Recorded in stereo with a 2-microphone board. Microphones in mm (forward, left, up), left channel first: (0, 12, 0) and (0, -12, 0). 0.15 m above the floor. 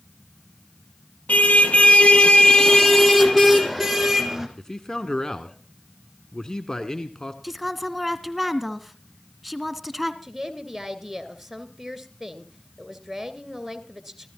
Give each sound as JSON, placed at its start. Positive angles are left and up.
{"t": 1.3, "sound": "a car horn", "side_deg": 75, "distance_m": 2.0}
{"t": 4.6, "sound": "a man speaking", "side_deg": 20, "distance_m": 1.6}
{"t": 7.4, "sound": "a woman speaking", "side_deg": -5, "distance_m": 1.5}
{"t": 10.2, "sound": "a woman speaking", "side_deg": 0, "distance_m": 2.5}